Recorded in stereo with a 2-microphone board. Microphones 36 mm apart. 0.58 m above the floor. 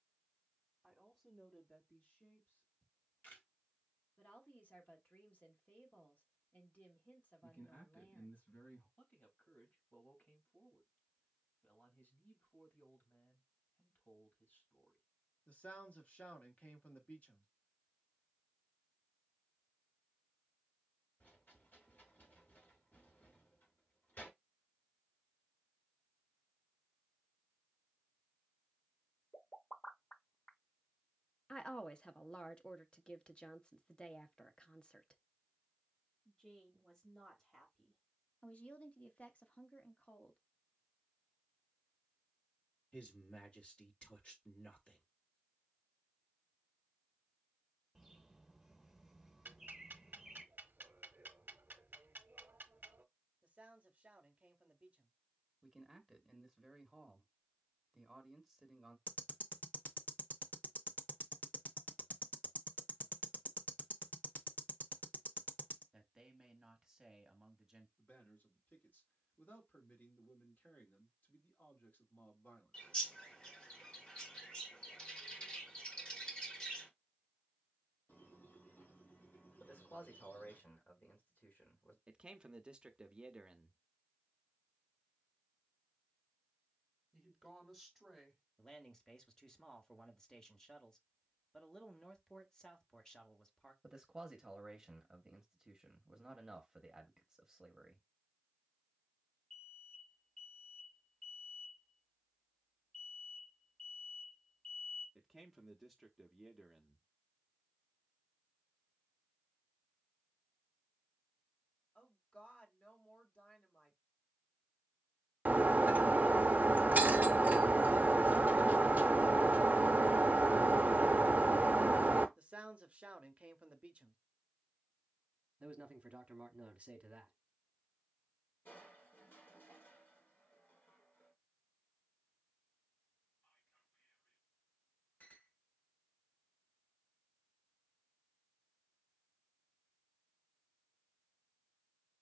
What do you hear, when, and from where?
0.8 s a woman speaking: 5° left (ahead or behind), 1.2 m; by 2.7 s 65° left (ahead or behind), 1.7 m
2.8 s a camera shutter: 60° left (ahead or behind), 1.8 m
4.2 s a woman speaking: 55° left (ahead or behind), 1.7 m
7.4 s a man speaking: 60° left (ahead or behind), 3.5 m
9.0 s a man speaking: 60° left (ahead or behind), 3 m
15.5 s a man speaking: 50° left (ahead or behind), 1.2 m
21.2 s a rattle: 65° left (ahead or behind), 2.0 m
29.3 s a pop: 60° left (ahead or behind), 0.7 m
31.5 s a woman speaking: 30° left (ahead or behind), 0.6 m
36.2 s a woman speaking: 25° left (ahead or behind), 1.3 m
38.4 s a woman speaking: 40° left (ahead or behind), 0.8 m
42.9 s a man speaking: 40° left (ahead or behind), 1.5 m
48.0 s a bird: 5° right (ahead or behind), 0.8 m
49.5 s ticking: 70° right (ahead or behind), 0.7 m
53.4 s a man speaking: 25° right (ahead or behind), 0.9 m
55.6 s a man speaking: 5° left (ahead or behind), 1.1 m
59.1 s ticking: 60° left (ahead or behind), 0.5 m
65.9 s a man speaking: 10° right (ahead or behind), 1.2 m
68.0 s a man speaking: 55° left (ahead or behind), 1.6 m
72.7 s a bird: 30° left (ahead or behind), 1.2 m
78.1 s a squeak: 65° left (ahead or behind), 3 m
79.6 s a man speaking: 60° left (ahead or behind), 2 m
82.1 s a man speaking: 25° right (ahead or behind), 0.6 m
87.1 s a woman speaking: 10° left (ahead or behind), 1.6 m
88.6 s a man speaking: 20° left (ahead or behind), 1.0 m
93.8 s a man speaking: 15° right (ahead or behind), 0.9 m
99.5 s an alarm: 30° left (ahead or behind), 1.7 m
105.2 s a man speaking: centre (ahead or behind), 0.6 m
112.0 s a woman speaking: 45° left (ahead or behind), 1.5 m
115.5 s breaking glass: 55° right (ahead or behind), 0.6 m
122.4 s a man speaking: 35° right (ahead or behind), 0.7 m
125.6 s a man speaking: 40° right (ahead or behind), 0.9 m
128.7 s crushing: 70° left (ahead or behind), 2 m
133.4 s whispering: 70° left (ahead or behind), 2.5 m
135.2 s a clink: 65° left (ahead or behind), 1.6 m